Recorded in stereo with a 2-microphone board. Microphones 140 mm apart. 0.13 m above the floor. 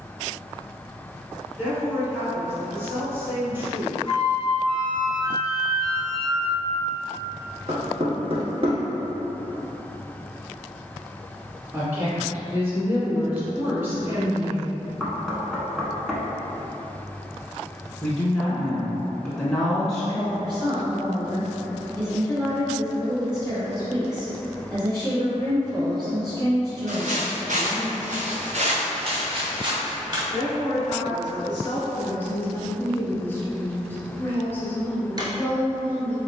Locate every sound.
1.6 s a woman speaking: 20° right (ahead or behind), 1.5 m
4.0 s a flute: 30° right (ahead or behind), 1.1 m
7.7 s knocking: 45° right (ahead or behind), 1.1 m
11.7 s a woman speaking: 15° right (ahead or behind), 1.7 m
15.0 s knocking: 5° left (ahead or behind), 0.8 m
18.0 s a woman speaking: 5° left (ahead or behind), 1.0 m
20.4 s a woman speaking: 35° right (ahead or behind), 1.8 m
26.9 s footsteps: 65° right (ahead or behind), 1.3 m; by 30.2 s 30° right (ahead or behind), 1.8 m
30.3 s a woman speaking: 35° left (ahead or behind), 1.6 m
32.0 s a woman speaking: 15° left (ahead or behind), 1.3 m
35.2 s a drawer: 35° right (ahead or behind), 0.8 m